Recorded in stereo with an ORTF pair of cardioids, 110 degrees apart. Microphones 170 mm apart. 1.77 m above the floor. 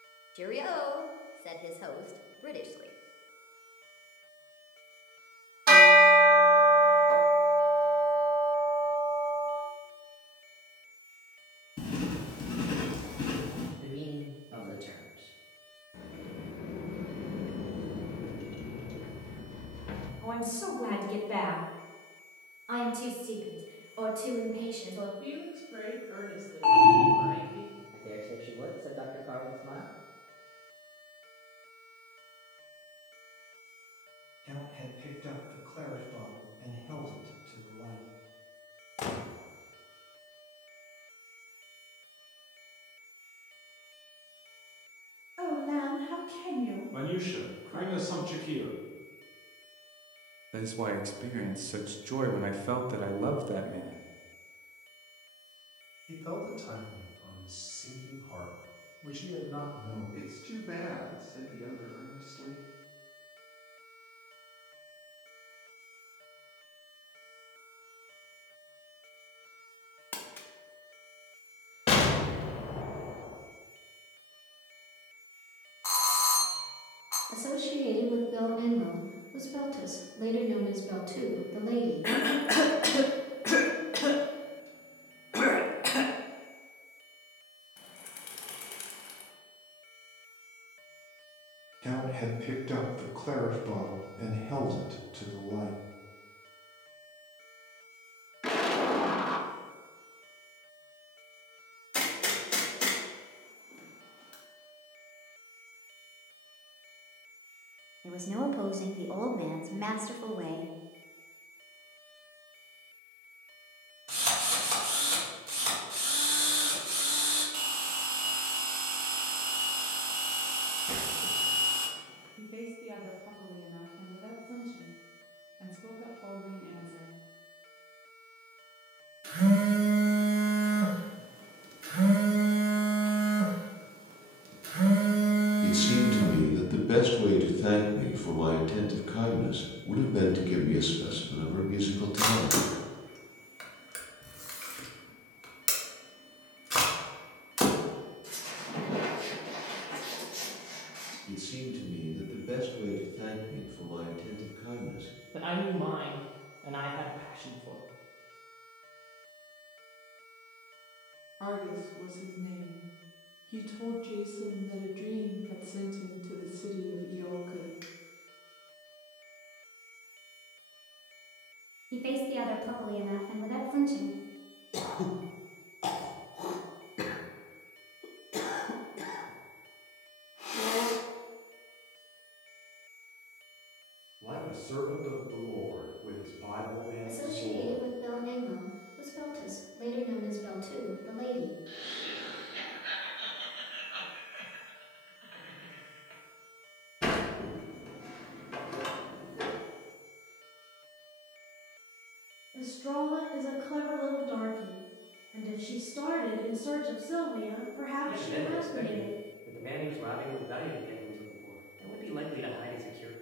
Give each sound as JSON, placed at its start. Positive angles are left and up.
{"t": 0.3, "sound": "a woman speaking", "azimuth_deg": 60, "distance_m": 0.5}
{"t": 5.7, "sound": "a bell", "azimuth_deg": -60, "distance_m": 0.8}
{"t": 11.8, "sound": "writing", "azimuth_deg": 25, "distance_m": 1.2}
{"t": 13.8, "sound": "a man speaking", "azimuth_deg": -65, "distance_m": 0.9}
{"t": 15.9, "sound": "a sliding door", "azimuth_deg": 60, "distance_m": 0.5}
{"t": 20.2, "sound": "a woman speaking", "azimuth_deg": 10, "distance_m": 1.3}
{"t": 22.7, "sound": "a woman speaking", "azimuth_deg": -50, "distance_m": 1.5}
{"t": 25.2, "sound": "a woman speaking", "azimuth_deg": -5, "distance_m": 1.2}
{"t": 26.6, "sound": "an alarm", "azimuth_deg": 10, "distance_m": 1.3}
{"t": 27.9, "sound": "a man speaking", "azimuth_deg": -25, "distance_m": 0.6}
{"t": 34.4, "sound": "a man speaking", "azimuth_deg": 10, "distance_m": 1.4}
{"t": 39.0, "sound": "a gunshot", "azimuth_deg": 45, "distance_m": 0.5}
{"t": 45.4, "sound": "a woman speaking", "azimuth_deg": -20, "distance_m": 1.5}
{"t": 46.9, "sound": "a man speaking", "azimuth_deg": -25, "distance_m": 1.8}
{"t": 50.5, "sound": "a man speaking", "azimuth_deg": -50, "distance_m": 0.5}
{"t": 56.1, "sound": "a man speaking", "azimuth_deg": 5, "distance_m": 1.9}
{"t": 60.1, "sound": "a woman speaking", "azimuth_deg": -10, "distance_m": 0.8}
{"t": 70.1, "sound": "crumpling", "azimuth_deg": 10, "distance_m": 0.6}
{"t": 71.9, "sound": "an explosion", "azimuth_deg": 35, "distance_m": 0.7}
{"t": 75.8, "sound": "a doorbell", "azimuth_deg": 15, "distance_m": 0.8}
{"t": 77.3, "sound": "a woman speaking", "azimuth_deg": -20, "distance_m": 1.2}
{"t": 82.0, "sound": "a cough", "azimuth_deg": 15, "distance_m": 0.7}
{"t": 87.8, "sound": "a bird", "azimuth_deg": 65, "distance_m": 0.7}
{"t": 91.8, "sound": "a man speaking", "azimuth_deg": 0, "distance_m": 0.7}
{"t": 98.4, "sound": "an explosion", "azimuth_deg": 0, "distance_m": 0.6}
{"t": 101.9, "sound": "a gunshot", "azimuth_deg": 5, "distance_m": 1.0}
{"t": 108.0, "sound": "a woman speaking", "azimuth_deg": -15, "distance_m": 0.6}
{"t": 114.1, "sound": "a drill", "azimuth_deg": -60, "distance_m": 1.4}
{"t": 117.5, "sound": "a bell", "azimuth_deg": -60, "distance_m": 0.5}
{"t": 120.9, "sound": "a sliding door", "azimuth_deg": -25, "distance_m": 0.6}
{"t": 122.4, "sound": "a woman speaking", "azimuth_deg": -25, "distance_m": 0.7}
{"t": 129.2, "sound": "a phone buzzing", "azimuth_deg": -65, "distance_m": 0.7}
{"t": 135.6, "sound": "a man speaking", "azimuth_deg": 35, "distance_m": 0.9}
{"t": 142.2, "sound": "a camera shutter", "azimuth_deg": 0, "distance_m": 1.0}
{"t": 148.2, "sound": "a squeak", "azimuth_deg": -30, "distance_m": 2.0}
{"t": 151.3, "sound": "a man speaking", "azimuth_deg": -40, "distance_m": 1.8}
{"t": 155.3, "sound": "a woman speaking", "azimuth_deg": -40, "distance_m": 0.5}
{"t": 161.4, "sound": "a woman speaking", "azimuth_deg": 25, "distance_m": 1.4}
{"t": 167.8, "sound": "a finger snap", "azimuth_deg": -10, "distance_m": 1.0}
{"t": 171.9, "sound": "a woman speaking", "azimuth_deg": -65, "distance_m": 1.0}
{"t": 174.7, "sound": "throat clearing", "azimuth_deg": 45, "distance_m": 0.5}
{"t": 184.2, "sound": "a man speaking", "azimuth_deg": -55, "distance_m": 1.3}
{"t": 187.0, "sound": "a woman speaking", "azimuth_deg": 10, "distance_m": 1.7}
{"t": 191.7, "sound": "laughter", "azimuth_deg": -70, "distance_m": 1.1}
{"t": 197.0, "sound": "a sliding door", "azimuth_deg": 5, "distance_m": 0.9}
{"t": 202.5, "sound": "a woman speaking", "azimuth_deg": -20, "distance_m": 1.3}
{"t": 208.1, "sound": "a man speaking", "azimuth_deg": -15, "distance_m": 1.4}